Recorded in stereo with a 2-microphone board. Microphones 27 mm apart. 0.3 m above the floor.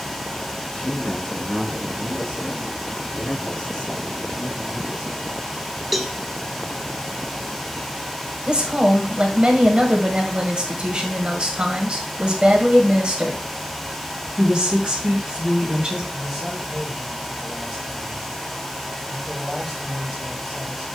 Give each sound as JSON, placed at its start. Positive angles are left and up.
{"t": 0.8, "sound": "a man speaking", "side_deg": 25, "distance_m": 3.5}
{"t": 5.9, "sound": "a cowbell", "side_deg": 5, "distance_m": 0.8}
{"t": 8.5, "sound": "a woman speaking", "side_deg": -40, "distance_m": 1.8}
{"t": 14.4, "sound": "a woman speaking", "side_deg": -40, "distance_m": 2.5}
{"t": 16.1, "sound": "a man speaking", "side_deg": -10, "distance_m": 4.5}